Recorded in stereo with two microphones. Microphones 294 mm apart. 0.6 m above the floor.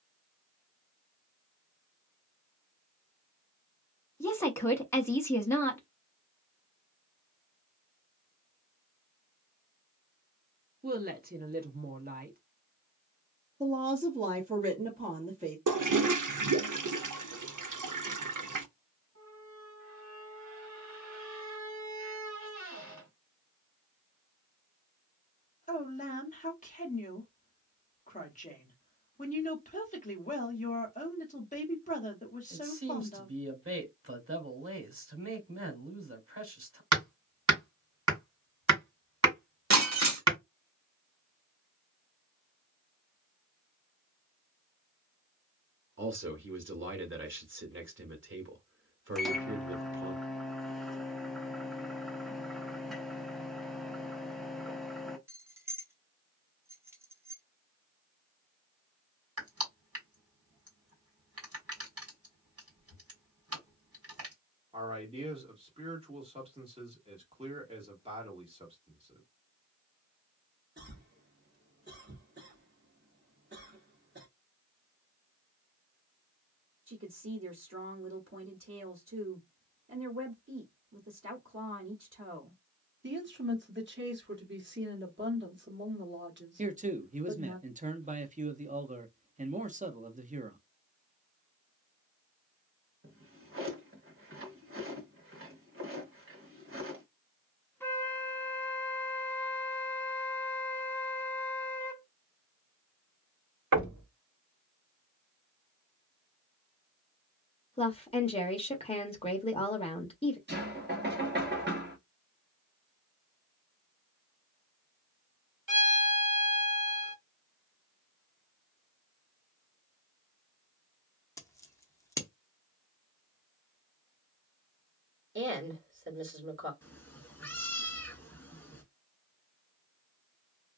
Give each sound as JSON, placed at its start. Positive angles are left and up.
{"t": 4.2, "sound": "a woman speaking", "side_deg": 10, "distance_m": 0.7}
{"t": 10.8, "sound": "a woman speaking", "side_deg": -30, "distance_m": 0.9}
{"t": 13.6, "sound": "a woman speaking", "side_deg": -20, "distance_m": 1.3}
{"t": 15.7, "sound": "a toilet flushing", "side_deg": -75, "distance_m": 0.5}
{"t": 19.1, "sound": "a squeak", "side_deg": -55, "distance_m": 1.7}
{"t": 25.7, "sound": "a woman speaking", "side_deg": 25, "distance_m": 1.0}
{"t": 32.5, "sound": "a man speaking", "side_deg": -45, "distance_m": 1.3}
{"t": 36.9, "sound": "hammering", "side_deg": -50, "distance_m": 2.0}
{"t": 39.7, "sound": "breaking glass", "side_deg": -60, "distance_m": 0.8}
{"t": 46.0, "sound": "a man speaking", "side_deg": -40, "distance_m": 1.1}
{"t": 49.1, "sound": "a microwave", "side_deg": 0, "distance_m": 0.6}
{"t": 55.3, "sound": "keys jangling", "side_deg": -10, "distance_m": 0.6}
{"t": 59.4, "sound": "crushing", "side_deg": -50, "distance_m": 1.8}
{"t": 64.7, "sound": "a man speaking", "side_deg": -20, "distance_m": 1.7}
{"t": 70.8, "sound": "a cough", "side_deg": -35, "distance_m": 0.9}
{"t": 76.9, "sound": "a woman speaking", "side_deg": -50, "distance_m": 1.1}
{"t": 83.0, "sound": "a woman speaking", "side_deg": -35, "distance_m": 1.3}
{"t": 86.6, "sound": "a man speaking", "side_deg": -25, "distance_m": 0.6}
{"t": 93.0, "sound": "a drawer", "side_deg": -45, "distance_m": 1.0}
{"t": 97.8, "sound": "a flute", "side_deg": 5, "distance_m": 0.7}
{"t": 103.7, "sound": "knocking", "side_deg": -65, "distance_m": 1.1}
{"t": 107.8, "sound": "a woman speaking", "side_deg": 20, "distance_m": 0.7}
{"t": 110.5, "sound": "knocking", "side_deg": -35, "distance_m": 0.9}
{"t": 115.7, "sound": "a violin", "side_deg": -70, "distance_m": 1.0}
{"t": 121.4, "sound": "scissors", "side_deg": 10, "distance_m": 0.7}
{"t": 125.3, "sound": "a woman speaking", "side_deg": -40, "distance_m": 1.7}
{"t": 126.8, "sound": "a cat meowing", "side_deg": 5, "distance_m": 0.6}